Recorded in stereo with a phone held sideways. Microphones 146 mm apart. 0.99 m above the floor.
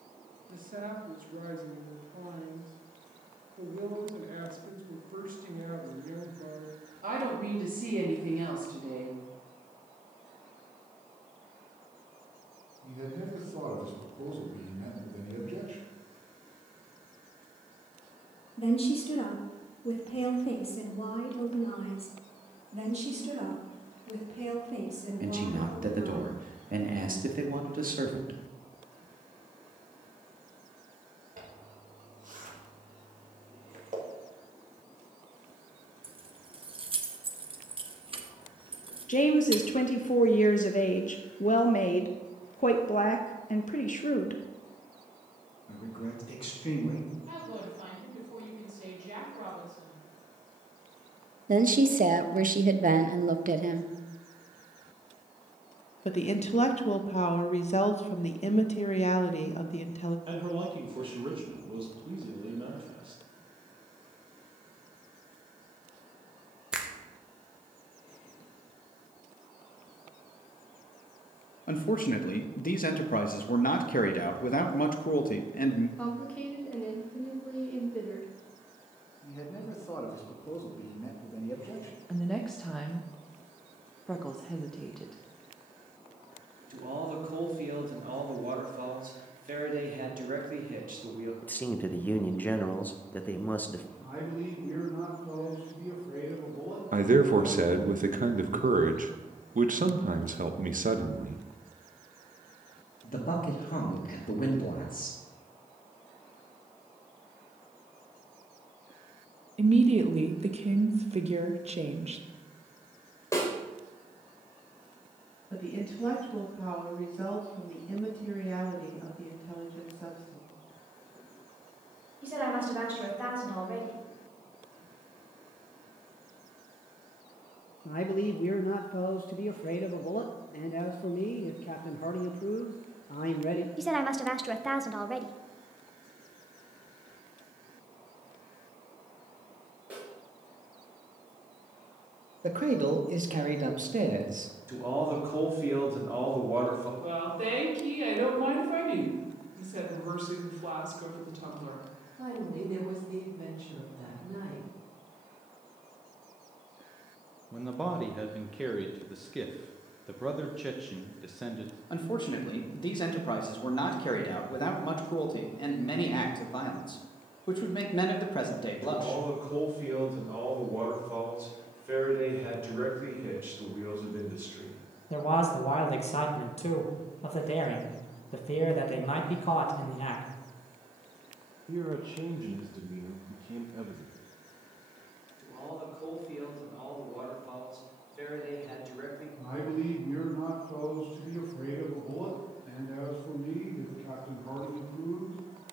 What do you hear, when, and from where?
0.5 s a woman speaking: 75° right (ahead or behind), 1.5 m
7.0 s a woman speaking: 70° right (ahead or behind), 1.4 m
12.8 s a man speaking: 55° right (ahead or behind), 2.5 m
18.6 s a woman speaking: 45° left (ahead or behind), 1.6 m
22.7 s a woman speaking: 50° right (ahead or behind), 2 m
25.2 s a man speaking: 75° right (ahead or behind), 1.3 m
31.4 s a zipper: 65° right (ahead or behind), 1.8 m
36.0 s keys jangling: 40° right (ahead or behind), 0.7 m
39.1 s a woman speaking: 60° left (ahead or behind), 0.6 m
45.7 s a man speaking: 40° left (ahead or behind), 1.6 m
47.3 s a woman speaking: 60° right (ahead or behind), 3.5 m
51.5 s a woman speaking: 70° right (ahead or behind), 0.7 m
56.0 s a woman speaking: 50° left (ahead or behind), 0.7 m
60.3 s a man speaking: 35° right (ahead or behind), 1.3 m
66.7 s a finger snap: 5° right (ahead or behind), 0.9 m
71.7 s a man speaking: 75° left (ahead or behind), 0.7 m
76.0 s a woman speaking: 10° left (ahead or behind), 1.4 m
79.2 s a man speaking: 20° left (ahead or behind), 1.4 m
82.1 s a woman speaking: 5° left (ahead or behind), 0.6 m
86.7 s a man speaking: 70° right (ahead or behind), 1.8 m
91.4 s a man speaking: 15° left (ahead or behind), 0.7 m
94.0 s a man speaking: 15° right (ahead or behind), 2.5 m
96.9 s a man speaking: 65° right (ahead or behind), 0.8 m
103.0 s a man speaking: 80° left, 1.3 m
109.6 s a woman speaking: 45° right (ahead or behind), 0.9 m
113.3 s a snare drum: 20° left (ahead or behind), 2 m
115.5 s a woman speaking: 10° left (ahead or behind), 5 m
122.2 s a woman speaking: 10° right (ahead or behind), 4 m
127.8 s a man speaking: 75° left (ahead or behind), 0.6 m
133.8 s a woman speaking: centre (ahead or behind), 0.6 m
139.9 s a snare drum: 10° right (ahead or behind), 3.5 m
142.4 s a man speaking: 65° right (ahead or behind), 1.1 m
144.7 s a man speaking: 15° right (ahead or behind), 2 m
147.0 s a woman speaking: 60° right (ahead or behind), 2.5 m
152.2 s a woman speaking: 30° right (ahead or behind), 2.5 m
157.5 s a man speaking: centre (ahead or behind), 0.7 m
161.9 s a man speaking: 35° left (ahead or behind), 1.3 m
168.8 s a man speaking: 15° right (ahead or behind), 4 m
175.1 s a man speaking: 50° left (ahead or behind), 1.3 m
181.7 s a man speaking: 30° right (ahead or behind), 0.7 m
185.4 s a man speaking: centre (ahead or behind), 4 m
189.4 s a man speaking: 5° right (ahead or behind), 3.5 m